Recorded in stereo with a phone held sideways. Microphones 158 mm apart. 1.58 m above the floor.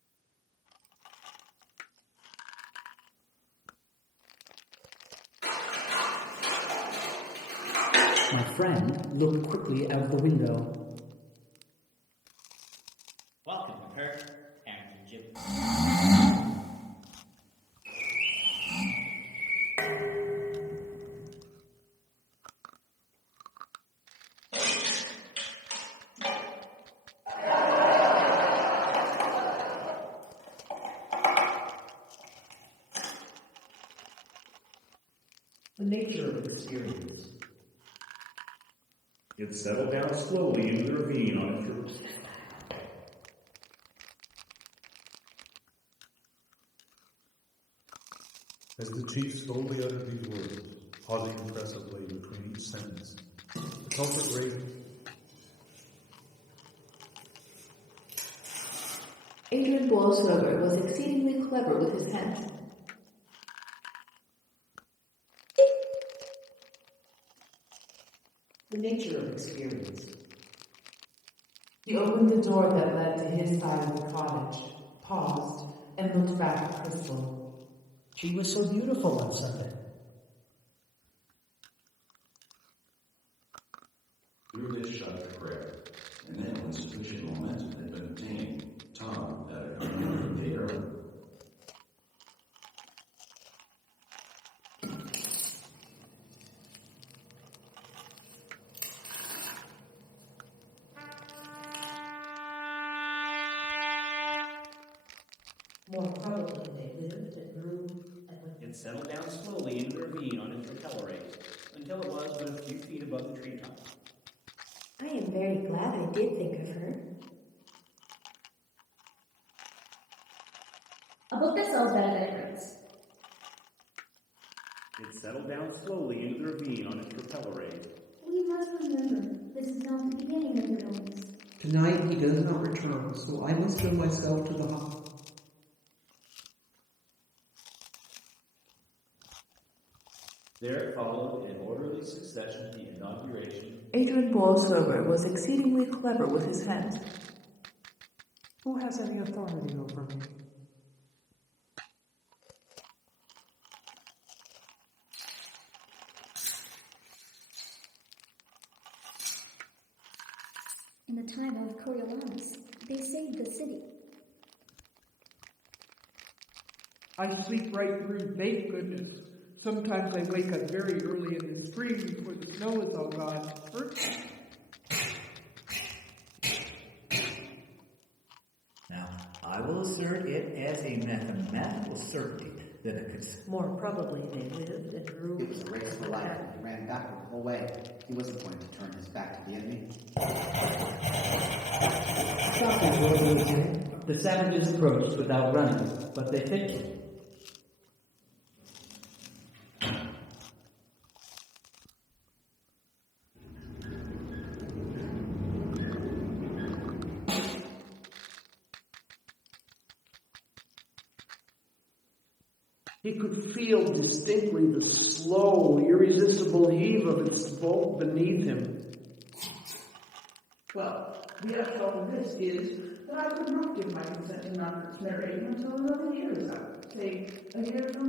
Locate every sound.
5.4 s scissors: 85° right, 2.5 m
8.3 s a man speaking: 65° left (ahead or behind), 0.5 m
13.5 s a man speaking: 50° right (ahead or behind), 0.9 m
15.3 s snoring: centre (ahead or behind), 1.2 m
17.9 s a bird: 55° right (ahead or behind), 1.9 m
19.8 s dishes clattering: 15° left (ahead or behind), 0.7 m
24.5 s crushing: 45° right (ahead or behind), 3 m
27.3 s laughter: 75° right (ahead or behind), 1.5 m
28.9 s a running tap: 40° left (ahead or behind), 1.0 m
35.8 s a man speaking: 10° left (ahead or behind), 1.1 m
39.4 s a man speaking: 75° right (ahead or behind), 0.9 m
41.9 s whispering: 35° right (ahead or behind), 1.0 m
48.8 s a man speaking: 25° left (ahead or behind), 0.8 m
53.5 s chewing: 50° right (ahead or behind), 1.5 m
59.5 s a woman speaking: 50° left (ahead or behind), 0.7 m
65.6 s a cowbell: 35° left (ahead or behind), 0.6 m
68.7 s a man speaking: 70° right (ahead or behind), 3 m
71.9 s a woman speaking: 25° left (ahead or behind), 1.6 m
78.2 s a man speaking: 35° left (ahead or behind), 0.8 m
84.5 s a man speaking: 35° right (ahead or behind), 2.5 m
89.8 s throat clearing: 40° right (ahead or behind), 1.3 m
94.8 s chewing: 30° left (ahead or behind), 1.4 m
101.0 s a trumpet: 10° right (ahead or behind), 0.8 m
105.9 s a woman speaking: 30° right (ahead or behind), 2.5 m
108.6 s a man speaking: 5° left (ahead or behind), 1.3 m
115.0 s a woman speaking: 55° left (ahead or behind), 0.8 m
121.3 s a woman speaking: 70° right (ahead or behind), 0.7 m
125.0 s a man speaking: 15° left (ahead or behind), 0.6 m
128.2 s a woman speaking: 10° right (ahead or behind), 1.5 m
131.6 s a woman speaking: 75° right (ahead or behind), 0.6 m
133.8 s a pop: 20° left (ahead or behind), 1.1 m
140.6 s a man speaking: 25° right (ahead or behind), 0.9 m
143.9 s a woman speaking: 15° left (ahead or behind), 0.8 m
148.7 s a woman speaking: 20° left (ahead or behind), 0.7 m
155.1 s keys jangling: 45° right (ahead or behind), 1.7 m
161.1 s a woman speaking: 70° right (ahead or behind), 0.5 m
167.2 s a woman speaking: 10° right (ahead or behind), 0.6 m
173.9 s tape being pulled: 30° right (ahead or behind), 2.5 m
178.9 s a man speaking: 55° right (ahead or behind), 0.8 m
183.5 s a woman speaking: 10° left (ahead or behind), 0.7 m
185.4 s a man speaking: 25° right (ahead or behind), 1.4 m
190.2 s writing: 45° left (ahead or behind), 0.8 m
192.5 s a man speaking: 50° left (ahead or behind), 0.5 m
194.1 s a man speaking: 10° right (ahead or behind), 0.8 m
196.7 s a drawer: 50° right (ahead or behind), 3 m
203.3 s a sliding door: 50° right (ahead or behind), 2 m
207.3 s a snare drum: 35° right (ahead or behind), 1.0 m
213.0 s a woman speaking: 10° right (ahead or behind), 0.9 m
219.3 s scissors: 70° right (ahead or behind), 3 m
220.7 s a woman speaking: 65° right (ahead or behind), 1.4 m